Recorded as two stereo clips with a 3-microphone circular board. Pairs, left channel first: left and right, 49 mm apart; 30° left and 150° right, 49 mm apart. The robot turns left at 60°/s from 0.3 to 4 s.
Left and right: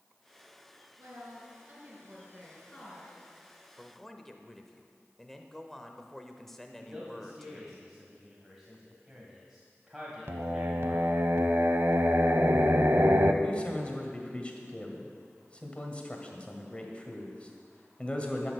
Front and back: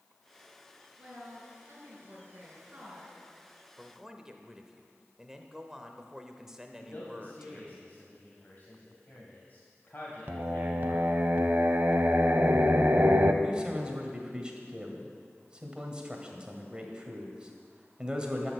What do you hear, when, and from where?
1.0 s a woman speaking: 95° right, 5 m; by 3.2 s 135° left, 5 m
3.8 s a man speaking: 175° left, 0.9 m; by 7.8 s 160° left, 0.9 m
6.8 s a man speaking: 10° right, 2 m
10.3 s singing: 115° right, 0.8 m
13.4 s a man speaking: 145° left, 1.8 m